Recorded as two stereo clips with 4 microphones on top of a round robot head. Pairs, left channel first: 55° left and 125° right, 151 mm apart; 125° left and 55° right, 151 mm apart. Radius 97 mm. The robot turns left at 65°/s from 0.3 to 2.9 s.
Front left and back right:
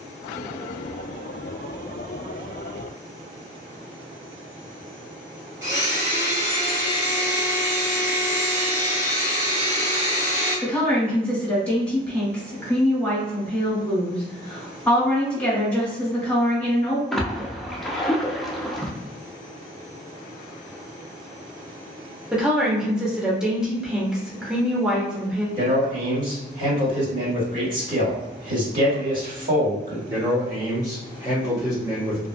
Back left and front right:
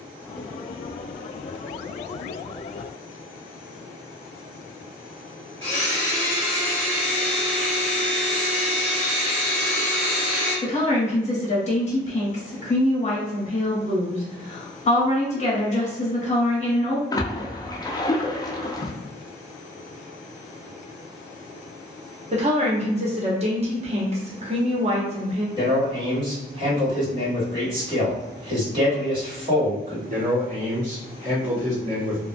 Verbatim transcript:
The coloring consisted of dainty pinks, creamy whites, and pale blues, all running together just as the coloring in an old The coloring consisted of dainty pinks, creamy whites, and pale General Ames handled his men with great skill. His deadliest foe General Ames handled his men with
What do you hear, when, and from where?
5.6 s a blender: 75° right, 1.6 m
10.6 s a woman speaking: 135° left, 1.3 m
17.1 s a splash: 140° left, 0.6 m
22.3 s a woman speaking: 45° right, 0.9 m
25.6 s a man speaking: 105° right, 1.8 m
30.1 s a man speaking: 70° right, 1.0 m